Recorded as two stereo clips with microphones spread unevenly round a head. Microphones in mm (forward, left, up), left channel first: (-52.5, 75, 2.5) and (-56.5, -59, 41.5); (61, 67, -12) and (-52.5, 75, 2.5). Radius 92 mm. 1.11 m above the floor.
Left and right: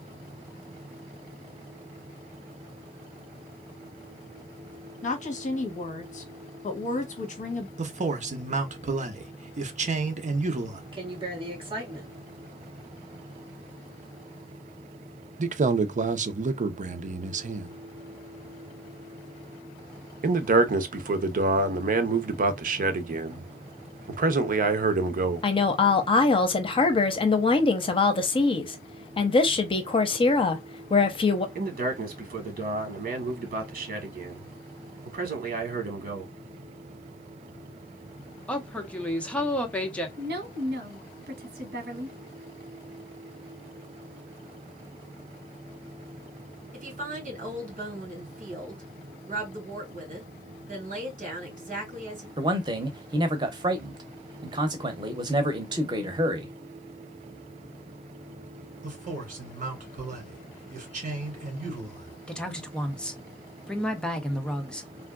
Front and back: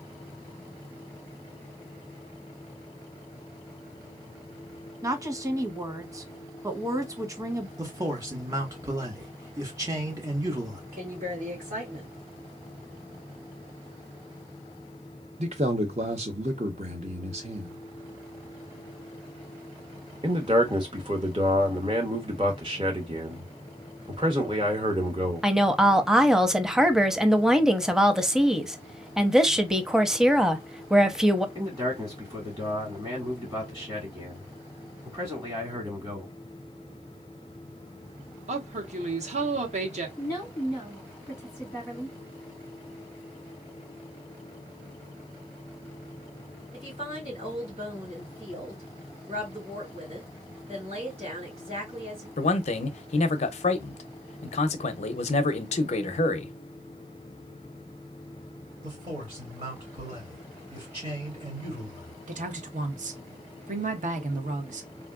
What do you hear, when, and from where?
5.0 s a woman speaking: 115° left, 1.1 m
7.8 s a man speaking: 115° right, 0.8 m
10.9 s a woman speaking: 145° right, 1.9 m
15.4 s a man speaking: 130° right, 0.6 m
20.2 s a man speaking: 120° right, 0.7 m
25.4 s a woman speaking: 85° left, 0.7 m
31.6 s a man speaking: 110° right, 1.3 m
38.5 s a woman speaking: 160° left, 1.1 m
40.2 s a woman speaking: 95° right, 0.9 m
46.7 s a woman speaking: 125° right, 2.5 m
52.4 s a man speaking: 20° right, 0.5 m
58.8 s a man speaking: 120° right, 2.5 m
62.3 s a woman speaking: 170° left, 1.0 m